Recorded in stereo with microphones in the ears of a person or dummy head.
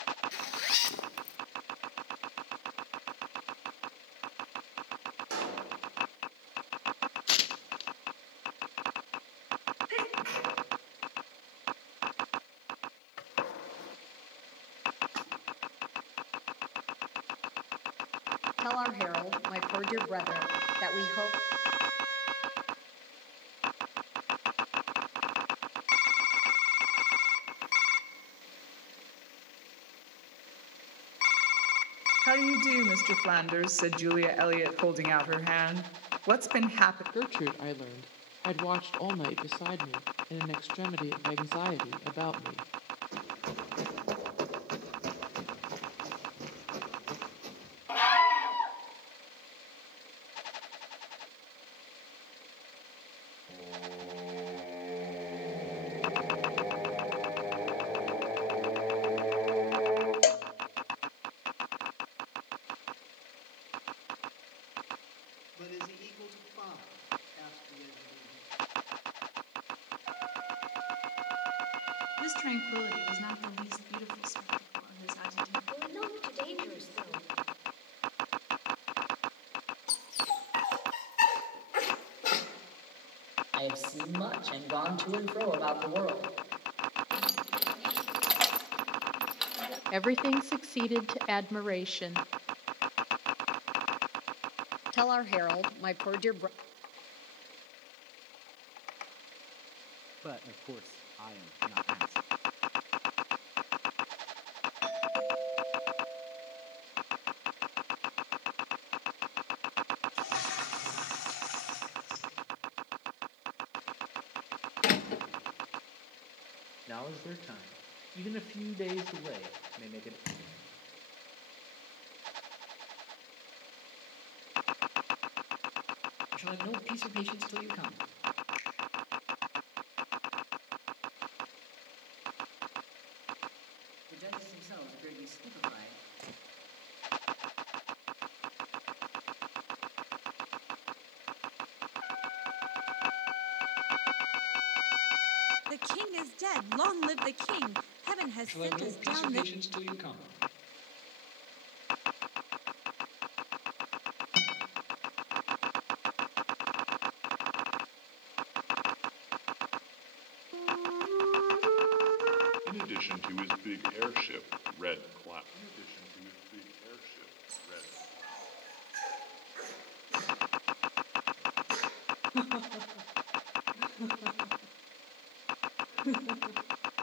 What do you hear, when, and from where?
0.3 s a zipper: 65° left (ahead or behind), 1.1 m
5.3 s a pop: 85° right, 6 m
7.3 s tearing paper: 30° left (ahead or behind), 0.6 m
9.9 s a sneeze: 80° right, 5.5 m
13.2 s a gunshot: 60° left (ahead or behind), 0.9 m
15.1 s a splash: 75° right (ahead or behind), 1.4 m
18.6 s a woman speaking: 5° left (ahead or behind), 2 m
20.3 s a trumpet: 75° right (ahead or behind), 10 m
25.9 s typing on a keyboard: 75° left (ahead or behind), 1.2 m
32.3 s a woman speaking: 40° right (ahead or behind), 1.2 m
37.1 s a woman speaking: 30° left (ahead or behind), 0.7 m
43.1 s running footsteps: 60° right (ahead or behind), 6.5 m; by 47.8 s 40° right (ahead or behind), 6 m
47.9 s a scream: 10° left (ahead or behind), 2.5 m
53.5 s singing: 15° right (ahead or behind), 7.5 m
60.2 s a cowbell: 50° left (ahead or behind), 0.6 m
65.5 s a man speaking: 55° left (ahead or behind), 3.5 m
70.0 s a trumpet: 45° right (ahead or behind), 5 m
72.2 s a woman speaking: 80° left, 2.5 m
75.7 s a woman speaking: centre (ahead or behind), 7 m
79.9 s a dog barking: 45° left (ahead or behind), 2 m
83.5 s a man speaking: 25° right (ahead or behind), 6 m
87.1 s keys jangling: 5° right (ahead or behind), 1.3 m
89.9 s a woman speaking: 5° left (ahead or behind), 0.5 m
94.9 s a woman speaking: 50° left (ahead or behind), 0.6 m
96.6 s a running tap: 55° left (ahead or behind), 1.2 m
100.2 s a man speaking: 5° right (ahead or behind), 0.6 m
104.8 s a doorbell: 15° right (ahead or behind), 4 m
110.2 s a toilet flushing: 80° left, 3 m
114.8 s a door slam: 45° left (ahead or behind), 1.1 m
116.9 s a man speaking: centre (ahead or behind), 1.7 m
120.3 s a thud: 55° left (ahead or behind), 3.5 m
126.3 s a man speaking: 45° left (ahead or behind), 2.5 m
128.6 s a finger snap: 50° left (ahead or behind), 3.5 m
134.1 s a man speaking: 85° right, 3.5 m
136.2 s a gunshot: 40° right (ahead or behind), 0.8 m
142.0 s a trumpet: 70° left (ahead or behind), 0.5 m
145.7 s a woman speaking: 60° right (ahead or behind), 0.5 m
148.4 s a man speaking: 35° left (ahead or behind), 4.5 m
154.4 s a guitar: 50° left (ahead or behind), 1.5 m
160.5 s a flute: 80° right, 0.7 m
162.7 s a man speaking: 10° right (ahead or behind), 2 m
165.5 s a man speaking: 30° left (ahead or behind), 2.5 m
167.5 s a dog barking: 45° right (ahead or behind), 5 m
172.3 s laughter: 15° left (ahead or behind), 2 m